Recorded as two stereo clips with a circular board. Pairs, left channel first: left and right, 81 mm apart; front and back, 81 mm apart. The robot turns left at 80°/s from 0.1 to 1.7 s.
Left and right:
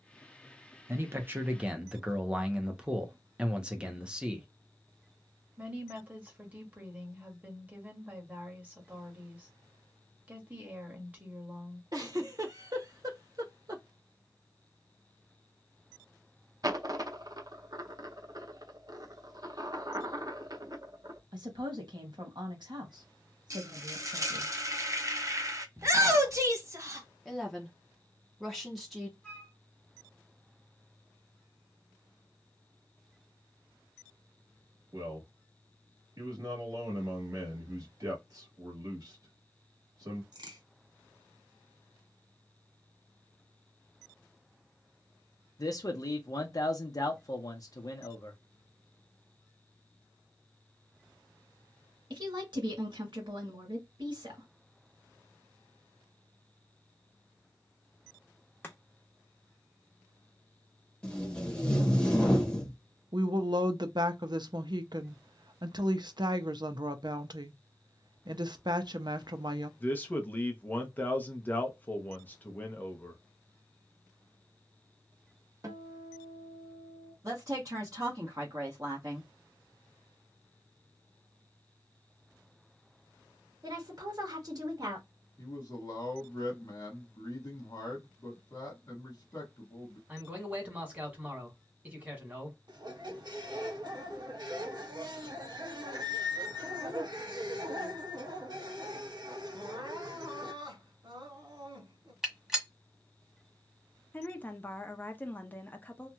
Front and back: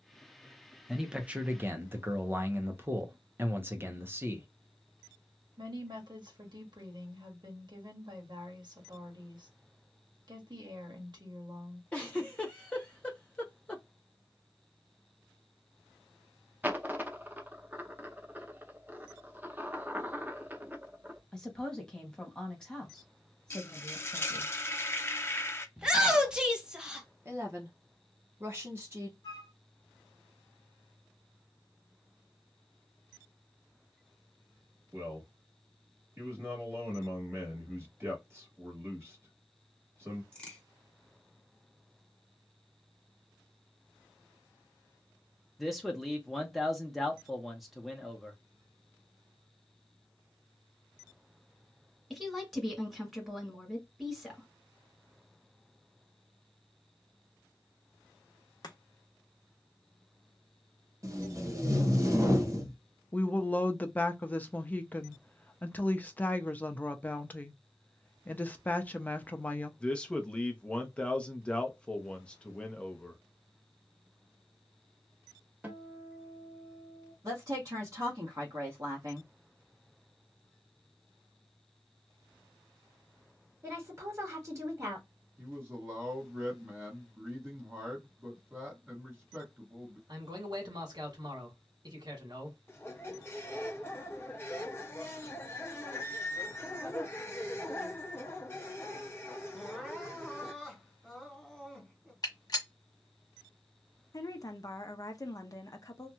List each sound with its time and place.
0.9 s a man speaking: 90° right, 0.7 m; by 4.5 s 155° right, 0.7 m
5.6 s a woman speaking: 160° right, 1.2 m
11.9 s a giggle: 70° right, 1.0 m
16.6 s a dropped coin: 120° right, 0.5 m
21.3 s a woman speaking: 80° right, 1.3 m
23.5 s frying: 55° right, 0.6 m
25.8 s a shout: 105° right, 1.0 m
27.2 s a woman speaking: straight behind, 0.9 m
29.2 s a flute: 15° left, 0.9 m
34.9 s a man speaking: 125° right, 1.5 m
40.3 s a crack: 80° right, 1.0 m
45.6 s a man speaking: 90° left, 0.8 m
52.1 s a woman speaking: 90° right, 1.7 m
58.6 s chopping: 25° left, 0.8 m
61.0 s tape being pulled: 165° left, 1.0 m
63.1 s a woman speaking: 70° right, 0.6 m
69.8 s a man speaking: 60° left, 0.7 m
75.6 s a guitar: 115° right, 1.1 m
77.2 s a woman speaking: 140° right, 1.1 m
83.6 s a woman speaking: 130° right, 1.4 m
85.4 s a man speaking: 120° left, 1.3 m
90.1 s a man speaking: 160° right, 1.6 m
92.7 s a squeak: 60° right, 1.0 m
99.5 s crying: 85° right, 1.4 m
102.2 s a gunshot: 5° right, 1.2 m
104.1 s a woman speaking: 30° left, 0.7 m